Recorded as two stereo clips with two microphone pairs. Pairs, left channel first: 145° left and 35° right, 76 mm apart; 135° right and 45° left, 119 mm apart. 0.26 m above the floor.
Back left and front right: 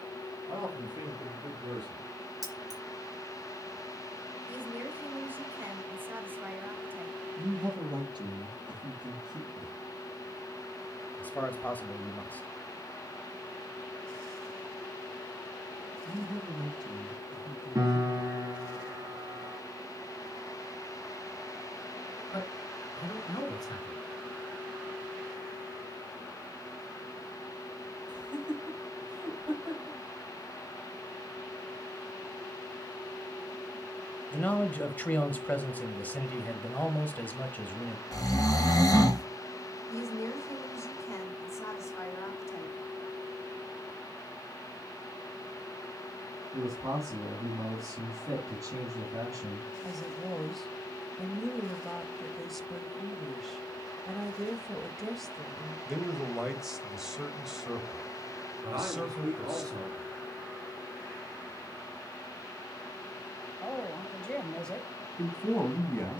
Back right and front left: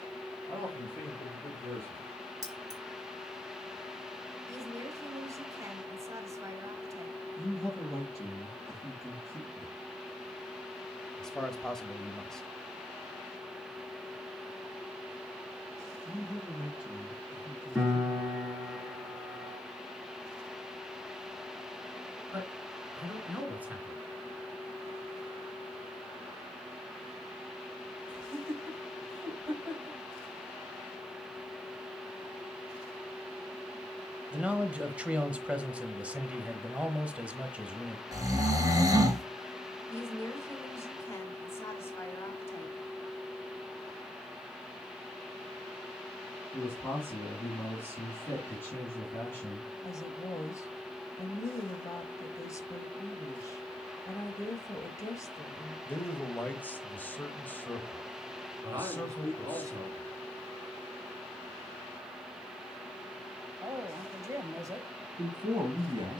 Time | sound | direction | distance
0.5 | a man speaking | 55° right | 4.5 m
2.4 | keys jangling | 10° right | 2.5 m
4.5 | a woman speaking | straight ahead | 1.3 m
7.4 | a man speaking | 45° right | 4.5 m
11.2 | a man speaking | 150° left | 1.0 m
16.1 | a man speaking | 35° right | 3 m
17.8 | a piano | 55° right | 3.5 m
22.3 | a man speaking | 120° left | 2 m
28.1 | laughter | 30° right | 4.5 m
34.3 | a man speaking | 110° left | 0.9 m
38.1 | snoring | 105° left | 1.9 m
39.9 | a woman speaking | 170° left | 1.3 m
46.5 | a man speaking | 65° right | 2 m
49.8 | a woman speaking | 130° right | 1.0 m
55.9 | a man speaking | 105° right | 0.9 m
58.6 | a man speaking | 15° right | 3 m
63.6 | a woman speaking | 75° left | 1.1 m
65.2 | a man speaking | 85° left | 2.0 m